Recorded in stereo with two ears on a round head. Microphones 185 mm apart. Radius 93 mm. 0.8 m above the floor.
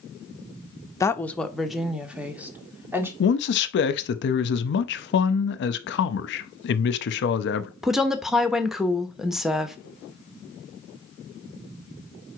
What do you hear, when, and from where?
1.0 s a woman speaking: 15° left (ahead or behind), 0.5 m; by 3.1 s 10° right (ahead or behind), 1.6 m
3.2 s a man speaking: 50° left (ahead or behind), 0.7 m
7.8 s a woman speaking: centre (ahead or behind), 0.7 m